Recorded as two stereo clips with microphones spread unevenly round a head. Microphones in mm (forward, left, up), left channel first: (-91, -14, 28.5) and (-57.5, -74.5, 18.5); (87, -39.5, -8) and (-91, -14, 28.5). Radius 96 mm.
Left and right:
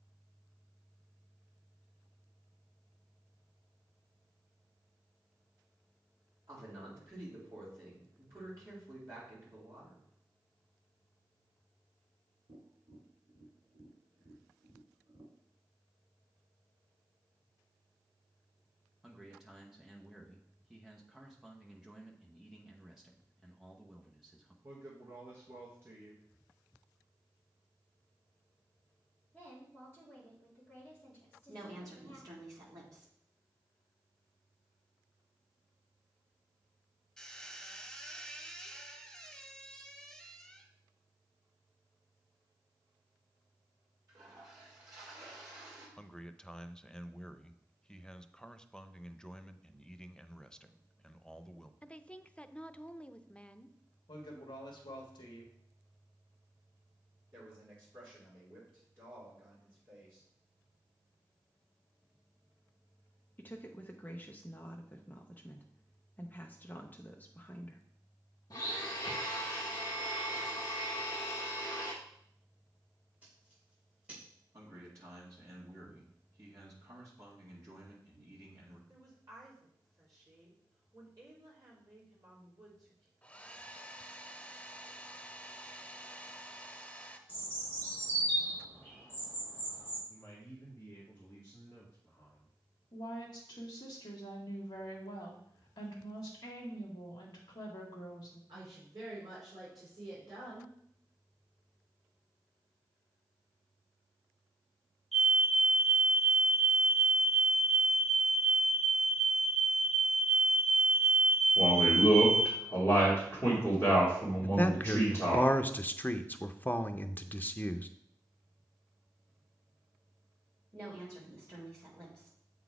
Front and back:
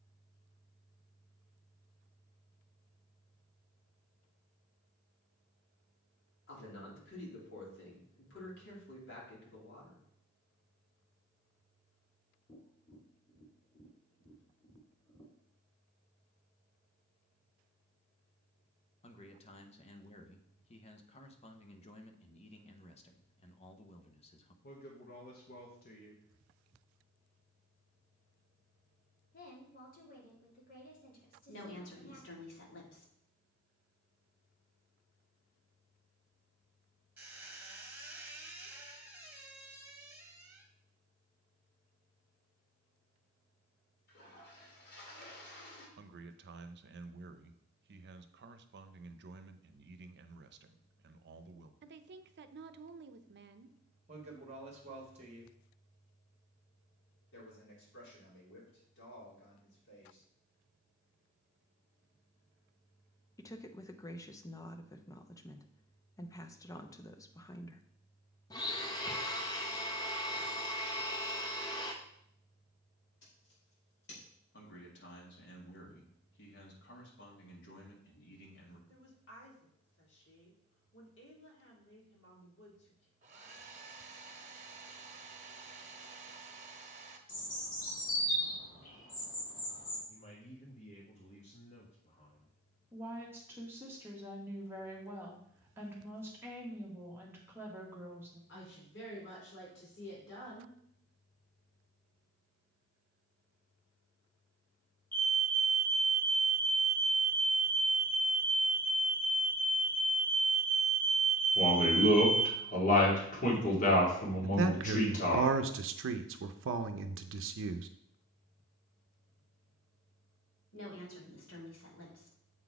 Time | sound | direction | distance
6.5 | a man speaking | straight ahead | 3 m
12.5 | tapping | 90° right | 1.6 m
19.0 | a man speaking | 10° left | 0.8 m
24.6 | a man speaking | 10° right | 1.1 m
29.3 | a woman speaking | 35° left | 2.5 m
31.5 | a woman speaking | 10° right | 2.5 m
37.2 | a squeak | 160° left | 0.8 m
44.1 | a toilet flushing | 20° right | 2.5 m
46.0 | a man speaking | 160° right | 0.7 m
51.8 | a woman speaking | 165° right | 0.6 m
54.1 | a man speaking | 110° left | 1.4 m
57.3 | a man speaking | 5° left | 3 m
63.4 | a woman speaking | 50° left | 0.5 m
68.5 | a blender | 60° left | 0.8 m
73.2 | scissors | 20° left | 4.5 m
74.5 | a man speaking | 15° right | 2.0 m
78.9 | a woman speaking | 5° right | 3 m
83.2 | a hair dryer | 170° left | 0.8 m
87.3 | a bird | 40° left | 2.5 m
90.1 | a man speaking | 45° left | 1.2 m
92.9 | a woman speaking | 90° left | 1.4 m
98.5 | a woman speaking | 15° right | 3.5 m
105.1 | a fire alarm | straight ahead | 1.2 m
111.5 | a man speaking | 40° left | 2 m
114.4 | a man speaking | 175° right | 0.5 m
120.7 | a woman speaking | 10° left | 3 m